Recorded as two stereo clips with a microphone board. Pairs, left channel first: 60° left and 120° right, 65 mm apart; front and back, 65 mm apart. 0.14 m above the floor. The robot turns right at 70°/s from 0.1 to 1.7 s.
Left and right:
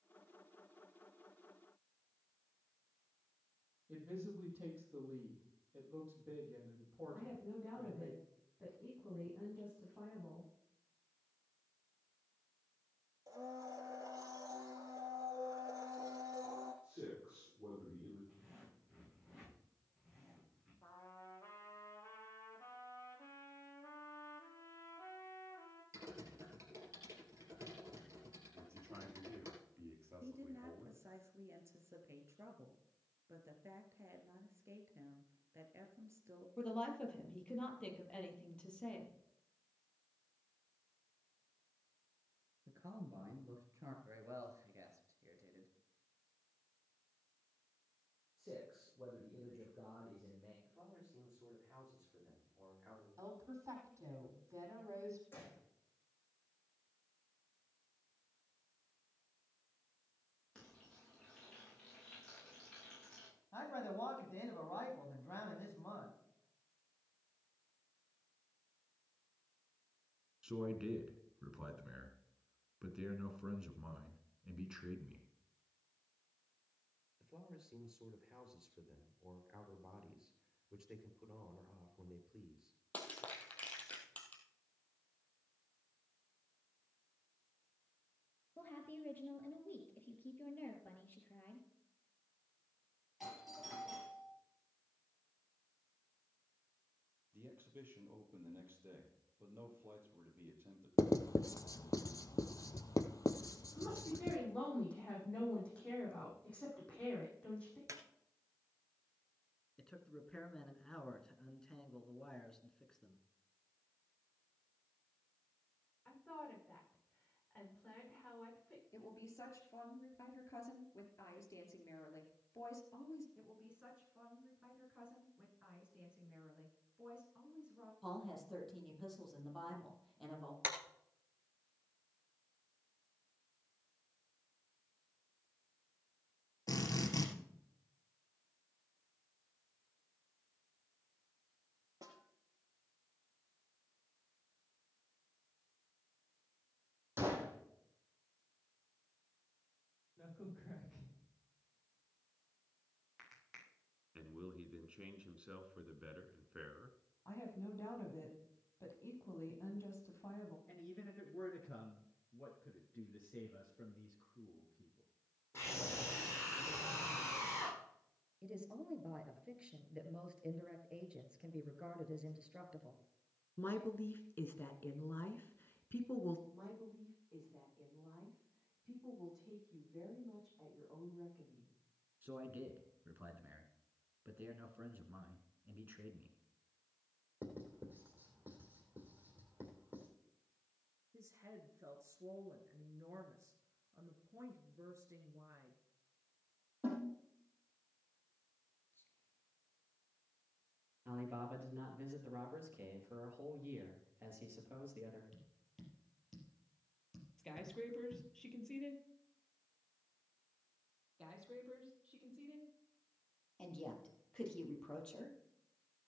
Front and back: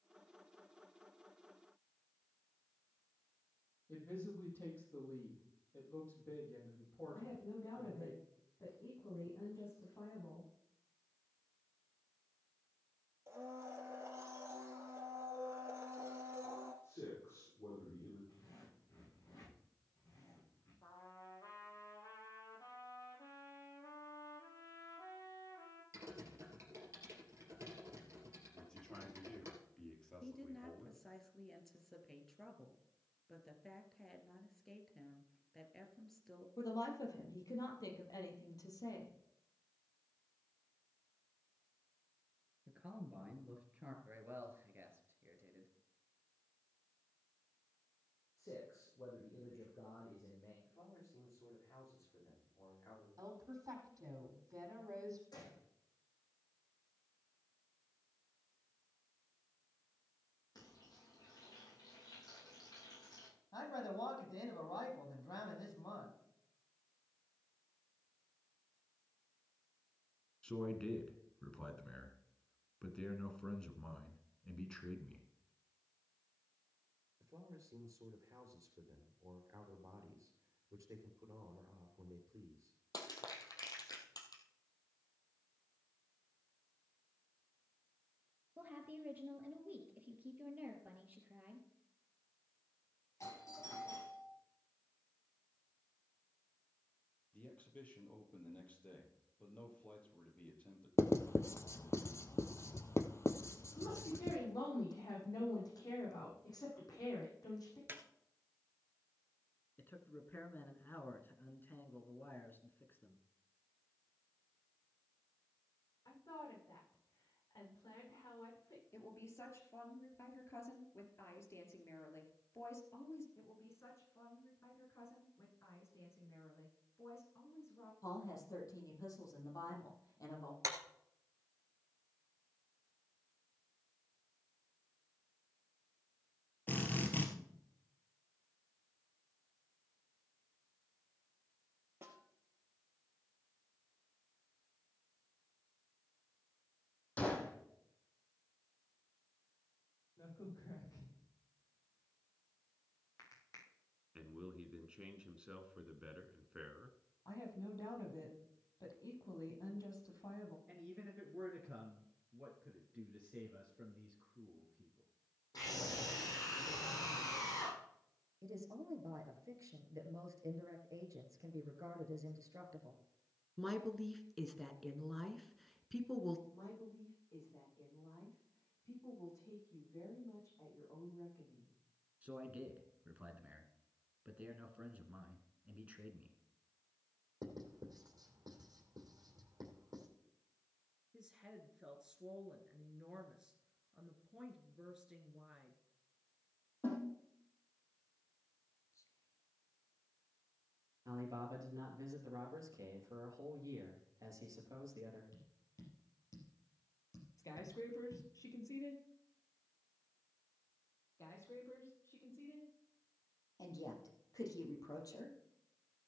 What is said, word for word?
It visibly takes the lead. It looks big and I important. have no doubt of it, but equally unjustifiable. Six, whether you What's he trying to do? Be He did excessively not bold? precisely anticipate trouble, but the fact had not escaped him that Ephraim still. For the life of him, he could not think of anything to say. The Columbine looked charming. Very well, I gasped, irritated. Six, whether the image of God is in man. Father seems sort of houses for them, or out of. El perfecto, Vera Rose. I'd rather walk at the end of a rifle than drown in this mud. So I did, replied the mayor, but they are no friends of mine, and betrayed me. The flowers seem sort of houses for them, or outer bodies, which they can put on or off when they please. We'll have the original in a week if you keep your nerve, Bunny, she cried. The exhibition opened the next day, but no flights were to be attempted. It must be very lonely to have no one to care about, except a parrot, don't you think? It took the repairman an hour to untangle the wires and fix them. I thought of that, and planned how I'd fit. It will be such fun, replied her cousin, with eyes dancing merrily. Boys always. It will be such fun, replied her cousin, with eyes dancing merrily. Boys always run. Paul has thirteen epistles in the Bible, and of all. Knuckle crack. And will he then change himself for the better and fairer? I have no doubt of it, but equally unjustifiable. And even if it were to come, what could it do to save us from these cruel people? It is only by a fiction that most indirect agents can be regarded as indestructible. My belief is that in life, people will. My belief is that in life, people will take you very much at your own reckoning. So I did, replied the mayor, but they are no friends of mine, and betrayed me. His head felt swollen and enormous, on the point of bursting wide. Ali Baba did not visit the robber's cave for a whole year, as he supposed the other. Skyscrapers, she conceded. Skyscrapers, she conceded. And yet, could he reproach her?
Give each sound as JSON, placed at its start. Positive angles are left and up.
{"t": 3.9, "sound": "a man speaking", "azimuth_deg": -55, "distance_m": 4.5}
{"t": 7.1, "sound": "a woman speaking", "azimuth_deg": -45, "distance_m": 8.0}
{"t": 13.3, "sound": "a blender", "azimuth_deg": -135, "distance_m": 3.0}
{"t": 16.8, "sound": "a man speaking", "azimuth_deg": -50, "distance_m": 6.0}
{"t": 18.3, "sound": "a zipper", "azimuth_deg": -30, "distance_m": 7.5}
{"t": 20.8, "sound": "a trumpet", "azimuth_deg": 20, "distance_m": 2.5}
{"t": 25.9, "sound": "typing on a keyboard", "azimuth_deg": -145, "distance_m": 3.0}
{"t": 28.5, "sound": "a man speaking", "azimuth_deg": -80, "distance_m": 3.5}
{"t": 30.2, "sound": "a woman speaking", "azimuth_deg": -85, "distance_m": 2.5}
{"t": 36.6, "sound": "a woman speaking", "azimuth_deg": -10, "distance_m": 3.0}
{"t": 42.7, "sound": "a man speaking", "azimuth_deg": -115, "distance_m": 2.5}
{"t": 44.0, "sound": "a man speaking", "azimuth_deg": -135, "distance_m": 2.5}
{"t": 48.4, "sound": "a man speaking", "azimuth_deg": -35, "distance_m": 3.5}
{"t": 50.6, "sound": "a man speaking", "azimuth_deg": -40, "distance_m": 8.5}
{"t": 53.2, "sound": "a woman speaking", "azimuth_deg": -160, "distance_m": 4.0}
{"t": 55.3, "sound": "a gunshot", "azimuth_deg": 5, "distance_m": 4.0}
{"t": 60.5, "sound": "frying", "azimuth_deg": -20, "distance_m": 7.5}
{"t": 63.5, "sound": "a man speaking", "azimuth_deg": 10, "distance_m": 5.0}
{"t": 70.4, "sound": "a man speaking", "azimuth_deg": -60, "distance_m": 1.5}
{"t": 77.2, "sound": "a man speaking", "azimuth_deg": 160, "distance_m": 3.0}
{"t": 82.9, "sound": "crushing", "azimuth_deg": -5, "distance_m": 2.0}
{"t": 88.6, "sound": "a woman speaking", "azimuth_deg": 120, "distance_m": 3.0}
{"t": 93.2, "sound": "a doorbell", "azimuth_deg": -30, "distance_m": 5.0}
{"t": 97.3, "sound": "a man speaking", "azimuth_deg": -65, "distance_m": 3.0}
{"t": 101.0, "sound": "writing", "azimuth_deg": 40, "distance_m": 0.8}
{"t": 103.8, "sound": "a woman speaking", "azimuth_deg": -10, "distance_m": 7.5}
{"t": 107.9, "sound": "a squeak", "azimuth_deg": -135, "distance_m": 1.1}
{"t": 109.8, "sound": "a man speaking", "azimuth_deg": -10, "distance_m": 1.4}
{"t": 116.0, "sound": "a woman speaking", "azimuth_deg": -10, "distance_m": 8.0}
{"t": 118.9, "sound": "a woman speaking", "azimuth_deg": 35, "distance_m": 3.0}
{"t": 123.3, "sound": "a woman speaking", "azimuth_deg": -45, "distance_m": 9.0}
{"t": 128.0, "sound": "a woman speaking", "azimuth_deg": -30, "distance_m": 4.5}
{"t": 130.6, "sound": "a clap", "azimuth_deg": -170, "distance_m": 1.8}
{"t": 136.7, "sound": "a drill", "azimuth_deg": 60, "distance_m": 2.0}
{"t": 142.0, "sound": "a snare drum", "azimuth_deg": -135, "distance_m": 2.5}
{"t": 147.2, "sound": "a gunshot", "azimuth_deg": -65, "distance_m": 2.0}
{"t": 150.2, "sound": "a crack", "azimuth_deg": -25, "distance_m": 5.5}
{"t": 154.2, "sound": "a man speaking", "azimuth_deg": -140, "distance_m": 1.0}
{"t": 157.2, "sound": "a woman speaking", "azimuth_deg": 15, "distance_m": 4.5}
{"t": 160.7, "sound": "a man speaking", "azimuth_deg": 115, "distance_m": 2.0}
{"t": 165.5, "sound": "a scream", "azimuth_deg": 5, "distance_m": 5.0}
{"t": 168.4, "sound": "a woman speaking", "azimuth_deg": 170, "distance_m": 2.0}
{"t": 173.6, "sound": "a woman speaking", "azimuth_deg": 90, "distance_m": 1.3}
{"t": 176.5, "sound": "a woman speaking", "azimuth_deg": -35, "distance_m": 7.5}
{"t": 182.2, "sound": "a man speaking", "azimuth_deg": -135, "distance_m": 1.9}
{"t": 187.4, "sound": "writing", "azimuth_deg": -175, "distance_m": 3.0}
{"t": 191.1, "sound": "a woman speaking", "azimuth_deg": -100, "distance_m": 1.7}
{"t": 196.8, "sound": "a snare drum", "azimuth_deg": -55, "distance_m": 4.5}
{"t": 198.9, "sound": "whispering", "azimuth_deg": 15, "distance_m": 2.0}
{"t": 201.1, "sound": "a man speaking", "azimuth_deg": -170, "distance_m": 3.0}
{"t": 205.3, "sound": "tapping", "azimuth_deg": -25, "distance_m": 4.0}
{"t": 207.4, "sound": "a man speaking", "azimuth_deg": -20, "distance_m": 2.5}
{"t": 211.2, "sound": "a man speaking", "azimuth_deg": -50, "distance_m": 4.0}
{"t": 213.6, "sound": "a woman speaking", "azimuth_deg": -15, "distance_m": 3.5}